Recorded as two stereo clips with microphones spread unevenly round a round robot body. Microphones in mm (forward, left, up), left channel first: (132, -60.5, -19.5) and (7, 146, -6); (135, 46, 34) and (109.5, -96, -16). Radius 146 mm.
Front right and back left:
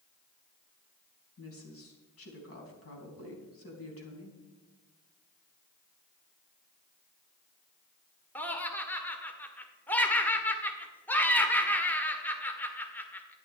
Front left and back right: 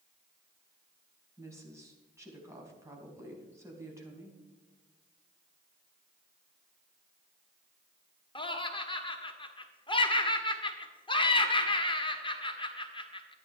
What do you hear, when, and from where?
1.4 s a woman speaking: 35° right, 4 m
8.3 s laughter: 15° left, 1.4 m